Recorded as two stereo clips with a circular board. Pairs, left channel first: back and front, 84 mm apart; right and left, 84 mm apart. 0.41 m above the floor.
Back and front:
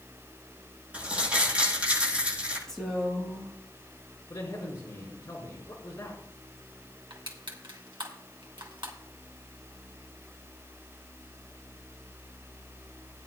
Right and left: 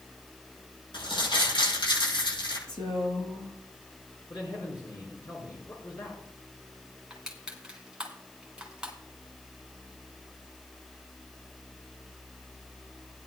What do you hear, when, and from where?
0.9 s crumpling: 75° right, 8 m
2.7 s a woman speaking: 95° right, 7 m
4.3 s a man speaking: 125° right, 4.5 m
7.1 s crushing: 10° left, 3 m